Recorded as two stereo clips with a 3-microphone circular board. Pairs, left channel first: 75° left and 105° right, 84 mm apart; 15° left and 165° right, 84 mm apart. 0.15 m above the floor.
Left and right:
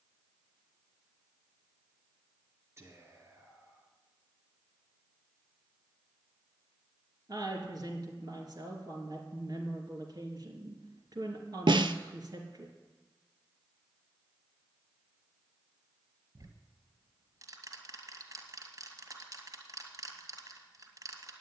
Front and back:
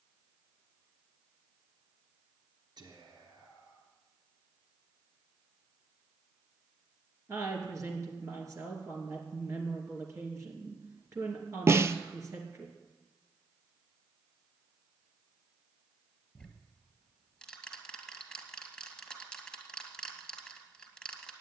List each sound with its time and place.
2.8 s whispering: 155° right, 3 m
7.3 s a woman speaking: 125° right, 3 m
11.7 s a snare drum: 110° right, 0.6 m
16.4 s ticking: 65° right, 2 m